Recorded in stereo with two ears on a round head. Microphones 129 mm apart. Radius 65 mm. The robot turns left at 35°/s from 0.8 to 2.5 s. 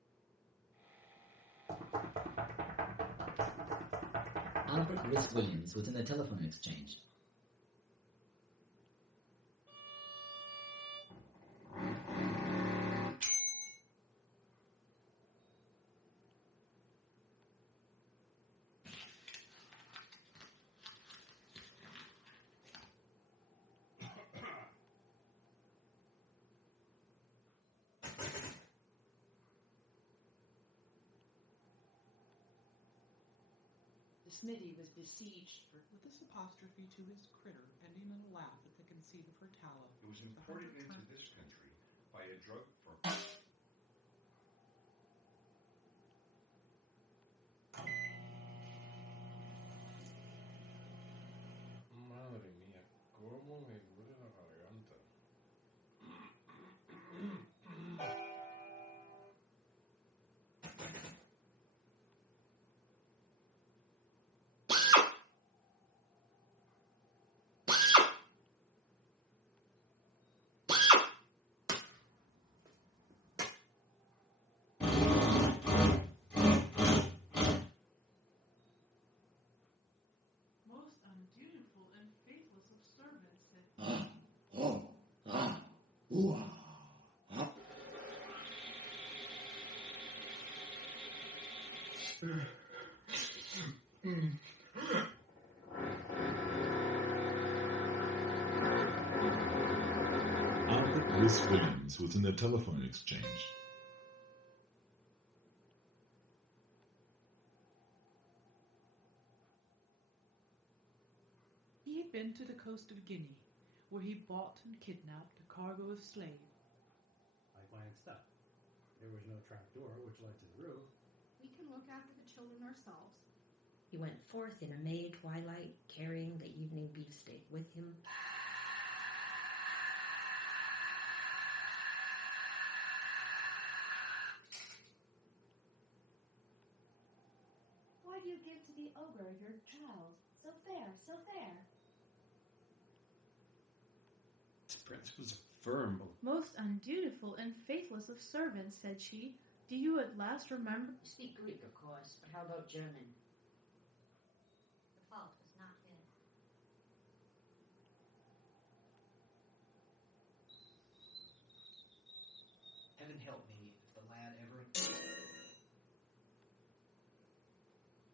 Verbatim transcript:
Albert Rhys Williams was in a telephone exchange. The smithy was besieged for... With this apostrophe to his critter, ending in a laugh at the conceit of her tallow. It was imported into turn- this country by a drug for... Madre mía, cómo me duele la garganta. Albert Rhys Williams was in a telephone exchange. He had been to the coast of Guinea, where he bought and kidnapped a cargo of slaves. Like mine stuff. There was no trapdoor which led to the roof. We can look after the children ourselves. He went forth in a May twilight, carrying the evening beefsteak with him. Why do you give to the ogre your child? So fair, so fair. This prince was firm. Most undutiful and faithless of servants, said she. Do you at last remember? You speak Greek, of course, but how about German? The fault was not his. Heaven help me if the lad ever...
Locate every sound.
1.7 s knocking: 25° right (ahead or behind), 0.6 m; by 5.5 s 50° right (ahead or behind), 0.6 m
4.7 s a man speaking: 35° right (ahead or behind), 0.8 m
9.7 s a violin: 10° right (ahead or behind), 0.6 m
11.1 s a drill: 25° left (ahead or behind), 1.2 m
13.2 s a bell: 55° right (ahead or behind), 1.0 m
18.8 s crumpling: 5° left (ahead or behind), 0.6 m
24.0 s a cough: 35° left (ahead or behind), 2 m
28.0 s an explosion: 30° left (ahead or behind), 1.9 m
34.2 s a woman speaking: 30° left (ahead or behind), 0.9 m
35.9 s a woman speaking: 75° left (ahead or behind), 0.5 m
40.0 s a man speaking: 30° left (ahead or behind), 1.7 m
43.0 s a snare drum: 35° right (ahead or behind), 1.5 m
47.7 s a microwave: 70° right (ahead or behind), 0.5 m
51.9 s a cough: 5° left (ahead or behind), 0.8 m
58.0 s a piano: 10° left (ahead or behind), 1.1 m
60.6 s an explosion: 10° right (ahead or behind), 1.7 m
64.7 s a drill: 30° right (ahead or behind), 0.7 m
71.7 s hammering: 25° right (ahead or behind), 0.9 m
74.8 s a drill: 10° left (ahead or behind), 1.3 m
80.7 s a woman speaking: 35° left (ahead or behind), 2 m
83.8 s a shout: 35° right (ahead or behind), 0.5 m
87.5 s sawing: 5° left (ahead or behind), 1.2 m
92.2 s crying: 40° right (ahead or behind), 1.0 m
95.1 s a drill: 10° left (ahead or behind), 1.8 m
100.7 s a man speaking: 50° right (ahead or behind), 0.6 m
103.2 s a guitar: 35° right (ahead or behind), 0.8 m
111.9 s a woman speaking: 70° right (ahead or behind), 0.5 m
117.5 s a man speaking: 20° right (ahead or behind), 0.7 m
121.4 s a woman speaking: centre (ahead or behind), 0.6 m
123.9 s a woman speaking: 70° left (ahead or behind), 0.7 m
128.0 s breathing: 35° right (ahead or behind), 0.9 m
134.4 s a camera shutter: 10° right (ahead or behind), 2 m
138.0 s a woman speaking: 15° right (ahead or behind), 1.4 m
144.7 s a man speaking: 50° left (ahead or behind), 0.6 m
146.2 s a woman speaking: 60° right (ahead or behind), 0.5 m
151.0 s a woman speaking: 30° left (ahead or behind), 1.3 m
155.0 s a woman speaking: 5° left (ahead or behind), 1.6 m
160.5 s a squeak: centre (ahead or behind), 0.5 m
163.0 s a man speaking: 30° left (ahead or behind), 1.6 m
164.7 s a chime: 70° left (ahead or behind), 0.6 m